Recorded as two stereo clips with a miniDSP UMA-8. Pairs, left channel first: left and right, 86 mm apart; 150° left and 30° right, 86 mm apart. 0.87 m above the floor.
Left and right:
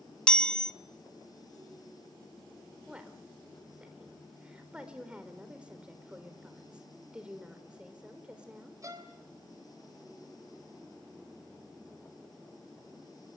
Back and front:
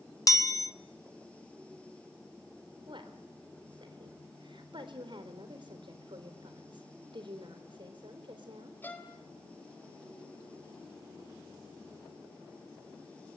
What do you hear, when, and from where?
0.3 s a chime: 165° left, 0.8 m
2.9 s a woman speaking: 10° right, 3.5 m
8.8 s a violin: 140° right, 3 m